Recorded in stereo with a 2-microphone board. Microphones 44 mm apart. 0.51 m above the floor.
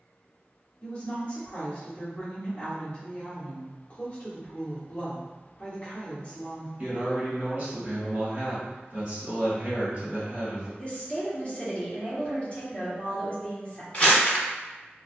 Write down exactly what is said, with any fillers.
He was not surprised at their bringing him out into the avenue, close to the pool of blood, by the coyote's long feet. He had already noticed the bamboo hat that still adhered to the head of the... This state of lucidity enabled her to take note of all that was being said.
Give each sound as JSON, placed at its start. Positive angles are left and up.
{"t": 0.8, "sound": "a woman speaking", "side_deg": 35, "distance_m": 1.0}
{"t": 6.8, "sound": "a man speaking", "side_deg": -35, "distance_m": 1.3}
{"t": 10.8, "sound": "a woman speaking", "side_deg": 35, "distance_m": 1.0}
{"t": 13.9, "sound": "crumpling", "side_deg": 30, "distance_m": 1.9}